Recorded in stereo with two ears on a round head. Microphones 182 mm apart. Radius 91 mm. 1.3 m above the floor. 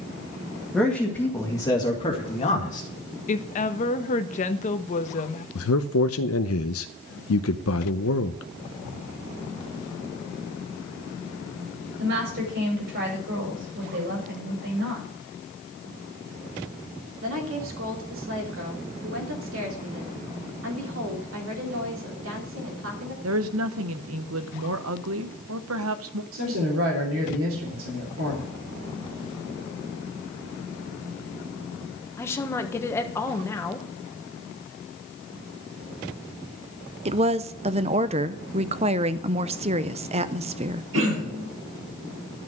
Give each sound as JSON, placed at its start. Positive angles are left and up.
{"t": 0.7, "sound": "a man speaking", "side_deg": 0, "distance_m": 2.0}
{"t": 3.3, "sound": "a woman speaking", "side_deg": 35, "distance_m": 1.0}
{"t": 5.5, "sound": "a man speaking", "side_deg": 80, "distance_m": 0.7}
{"t": 12.0, "sound": "a woman speaking", "side_deg": -60, "distance_m": 8.0}
{"t": 17.2, "sound": "a woman speaking", "side_deg": -75, "distance_m": 3.0}
{"t": 23.2, "sound": "a woman speaking", "side_deg": -75, "distance_m": 1.0}
{"t": 26.3, "sound": "a man speaking", "side_deg": -75, "distance_m": 3.5}
{"t": 32.2, "sound": "a woman speaking", "side_deg": 15, "distance_m": 1.2}
{"t": 37.0, "sound": "a woman speaking", "side_deg": -30, "distance_m": 0.6}
{"t": 40.9, "sound": "throat clearing", "side_deg": -65, "distance_m": 8.0}